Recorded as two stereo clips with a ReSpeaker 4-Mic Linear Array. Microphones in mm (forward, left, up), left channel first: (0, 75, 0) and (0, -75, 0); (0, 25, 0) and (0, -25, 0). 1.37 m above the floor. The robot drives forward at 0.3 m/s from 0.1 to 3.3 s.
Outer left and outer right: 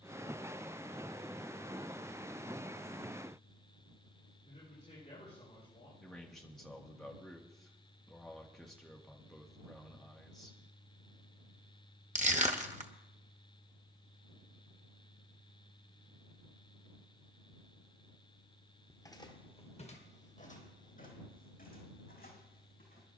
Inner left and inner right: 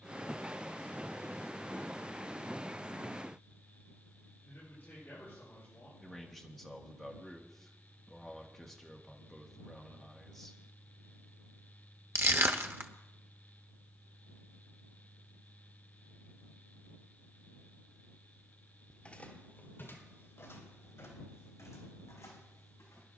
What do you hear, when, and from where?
4.5 s a man speaking: 40° left (ahead or behind), 8.5 m
6.0 s a man speaking: centre (ahead or behind), 1.7 m
12.2 s crushing: 50° right (ahead or behind), 0.9 m
18.9 s footsteps: 15° left (ahead or behind), 1.5 m; by 23.1 s 70° left (ahead or behind), 5.5 m